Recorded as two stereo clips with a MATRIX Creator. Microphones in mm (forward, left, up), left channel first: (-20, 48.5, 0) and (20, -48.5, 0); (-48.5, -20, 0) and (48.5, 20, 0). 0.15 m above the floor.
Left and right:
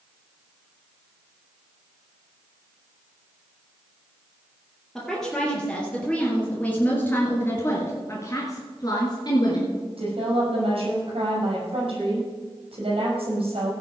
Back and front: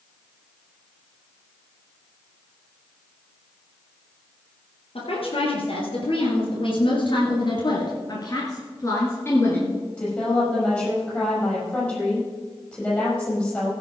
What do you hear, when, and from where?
5.0 s a woman speaking: 160° right, 3.5 m; by 9.8 s 135° left, 2 m
10.0 s a woman speaking: 85° right, 5.5 m